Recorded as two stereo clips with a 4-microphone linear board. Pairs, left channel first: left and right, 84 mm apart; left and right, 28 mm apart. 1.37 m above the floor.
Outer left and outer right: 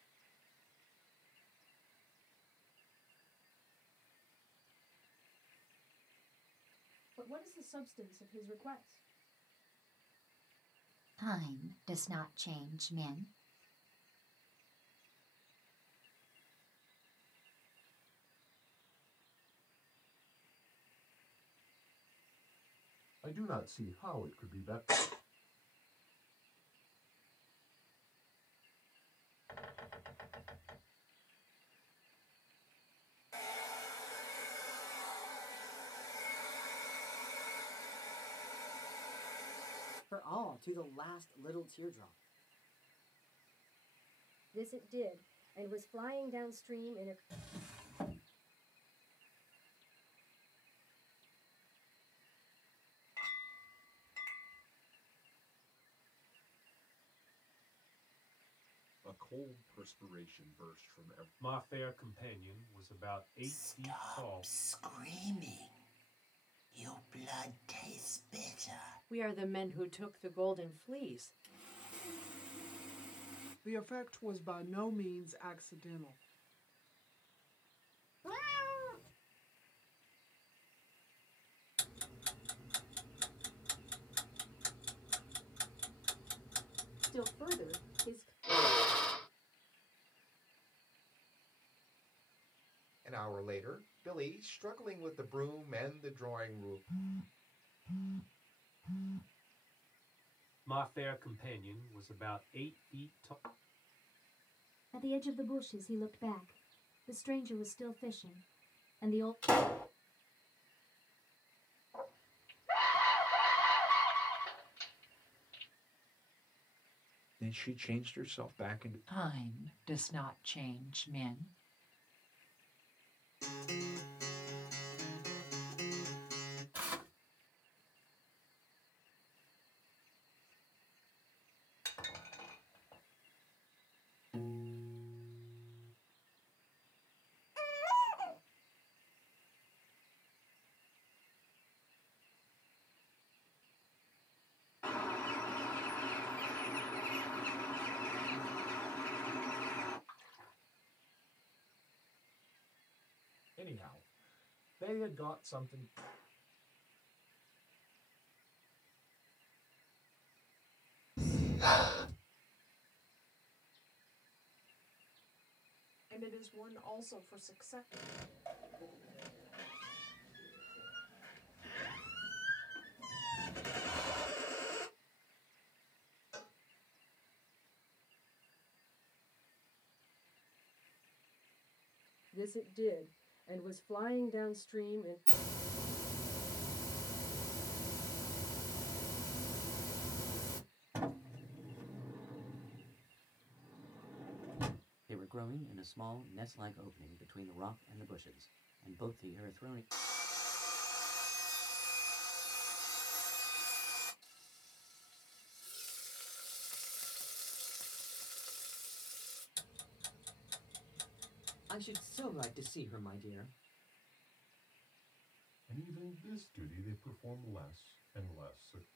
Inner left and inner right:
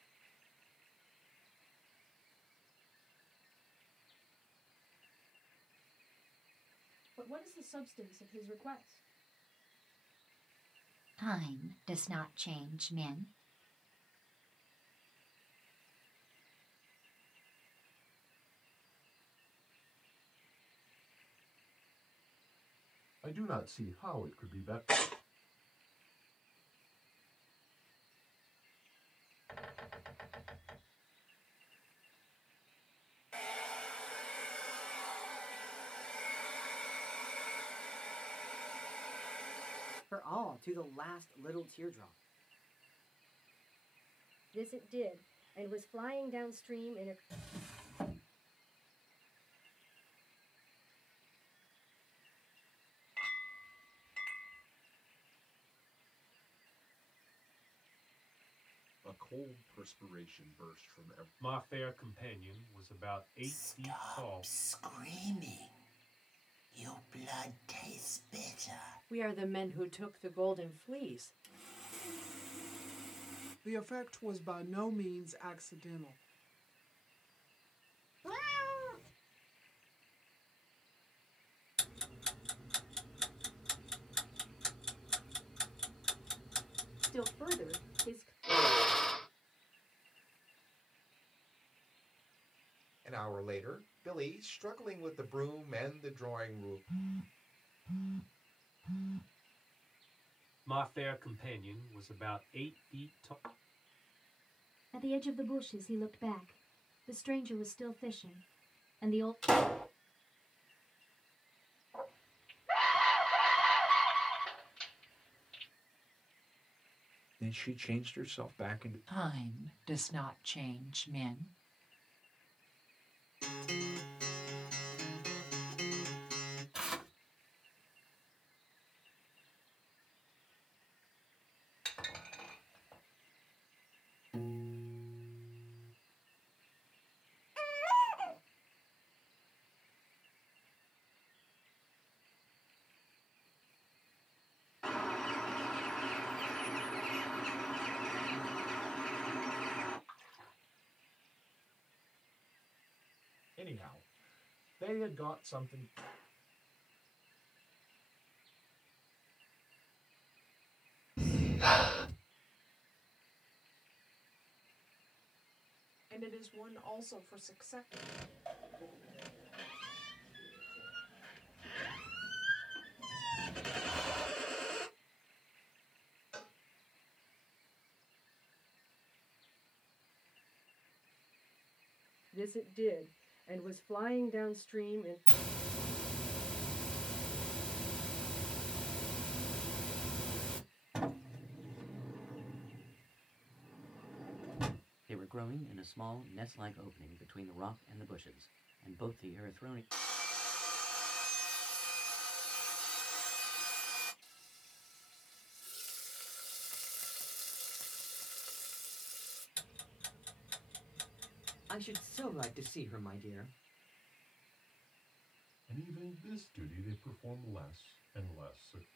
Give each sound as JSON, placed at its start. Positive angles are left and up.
{"t": 7.2, "sound": "a woman speaking", "side_deg": -45, "distance_m": 0.7}
{"t": 11.2, "sound": "a woman speaking", "side_deg": -45, "distance_m": 0.7}
{"t": 23.2, "sound": "a man speaking", "side_deg": 40, "distance_m": 1.4}
{"t": 24.9, "sound": "tearing paper", "side_deg": 40, "distance_m": 0.7}
{"t": 29.5, "sound": "a bird", "side_deg": 30, "distance_m": 1.6}
{"t": 33.3, "sound": "a hair dryer", "side_deg": 45, "distance_m": 0.6}
{"t": 40.1, "sound": "a man speaking", "side_deg": 80, "distance_m": 0.6}
{"t": 44.5, "sound": "a woman speaking", "side_deg": -40, "distance_m": 0.6}
{"t": 47.3, "sound": "a drawer", "side_deg": -10, "distance_m": 1.0}
{"t": 53.2, "sound": "a clink", "side_deg": 40, "distance_m": 1.6}
{"t": 59.0, "sound": "a man speaking", "side_deg": -30, "distance_m": 1.2}
{"t": 61.4, "sound": "a man speaking", "side_deg": 50, "distance_m": 1.2}
{"t": 63.4, "sound": "whispering", "side_deg": -5, "distance_m": 0.7}
{"t": 69.1, "sound": "a woman speaking", "side_deg": -5, "distance_m": 0.7}
{"t": 71.4, "sound": "sawing", "side_deg": -15, "distance_m": 0.6}
{"t": 73.7, "sound": "a woman speaking", "side_deg": 15, "distance_m": 0.6}
{"t": 78.2, "sound": "a cat meowing", "side_deg": 20, "distance_m": 0.7}
{"t": 81.8, "sound": "ticking", "side_deg": 20, "distance_m": 1.5}
{"t": 87.1, "sound": "a woman speaking", "side_deg": 70, "distance_m": 0.8}
{"t": 88.4, "sound": "a drill", "side_deg": 25, "distance_m": 1.3}
{"t": 93.0, "sound": "a man speaking", "side_deg": -15, "distance_m": 1.0}
{"t": 96.9, "sound": "a phone buzzing", "side_deg": 35, "distance_m": 1.6}
{"t": 100.7, "sound": "a man speaking", "side_deg": 20, "distance_m": 1.3}
{"t": 103.4, "sound": "a thud", "side_deg": 35, "distance_m": 1.5}
{"t": 104.9, "sound": "a woman speaking", "side_deg": 40, "distance_m": 1.6}
{"t": 109.4, "sound": "a pop", "side_deg": 15, "distance_m": 1.6}
{"t": 111.9, "sound": "a scream", "side_deg": 40, "distance_m": 1.1}
{"t": 117.4, "sound": "a man speaking", "side_deg": -10, "distance_m": 0.8}
{"t": 119.1, "sound": "a woman speaking", "side_deg": 15, "distance_m": 0.7}
{"t": 123.4, "sound": "a guitar", "side_deg": 40, "distance_m": 1.2}
{"t": 126.7, "sound": "tearing paper", "side_deg": -25, "distance_m": 0.8}
{"t": 131.8, "sound": "dishes clattering", "side_deg": 35, "distance_m": 1.5}
{"t": 134.3, "sound": "a piano", "side_deg": 10, "distance_m": 0.5}
{"t": 137.6, "sound": "a baby crying", "side_deg": 45, "distance_m": 0.5}
{"t": 144.8, "sound": "a bird", "side_deg": 25, "distance_m": 1.5}
{"t": 150.1, "sound": "a splash", "side_deg": 20, "distance_m": 1.3}
{"t": 153.6, "sound": "a man speaking", "side_deg": 40, "distance_m": 1.4}
{"t": 156.0, "sound": "a gunshot", "side_deg": 45, "distance_m": 1.5}
{"t": 161.2, "sound": "breathing", "side_deg": 55, "distance_m": 1.2}
{"t": 166.1, "sound": "a woman speaking", "side_deg": 35, "distance_m": 1.2}
{"t": 167.9, "sound": "a squeak", "side_deg": 30, "distance_m": 1.8}
{"t": 173.9, "sound": "breathing", "side_deg": 5, "distance_m": 0.7}
{"t": 176.3, "sound": "a cowbell", "side_deg": 45, "distance_m": 1.5}
{"t": 182.3, "sound": "a woman speaking", "side_deg": 60, "distance_m": 0.6}
{"t": 185.3, "sound": "a hiss", "side_deg": 40, "distance_m": 1.5}
{"t": 190.9, "sound": "a sliding door", "side_deg": -25, "distance_m": 1.0}
{"t": 195.1, "sound": "a man speaking", "side_deg": -50, "distance_m": 0.6}
{"t": 199.9, "sound": "sawing", "side_deg": 45, "distance_m": 1.0}
{"t": 204.2, "sound": "frying", "side_deg": 5, "distance_m": 0.7}
{"t": 209.6, "sound": "ticking", "side_deg": 60, "distance_m": 1.0}
{"t": 211.7, "sound": "a man speaking", "side_deg": 70, "distance_m": 0.9}
{"t": 215.7, "sound": "a man speaking", "side_deg": 30, "distance_m": 1.3}